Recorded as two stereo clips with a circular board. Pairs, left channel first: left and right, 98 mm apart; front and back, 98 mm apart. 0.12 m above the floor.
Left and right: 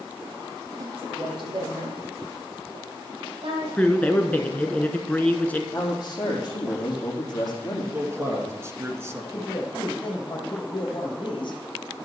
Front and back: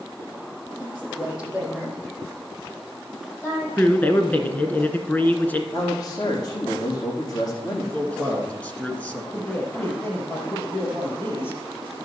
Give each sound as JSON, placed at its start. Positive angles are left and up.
{"t": 0.8, "sound": "a woman speaking", "azimuth_deg": -50, "distance_m": 5.0}
{"t": 3.8, "sound": "a man speaking", "azimuth_deg": 40, "distance_m": 1.1}
{"t": 5.7, "sound": "a man speaking", "azimuth_deg": 45, "distance_m": 4.5}
{"t": 7.9, "sound": "a man speaking", "azimuth_deg": -60, "distance_m": 1.7}
{"t": 9.3, "sound": "a man speaking", "azimuth_deg": 65, "distance_m": 4.0}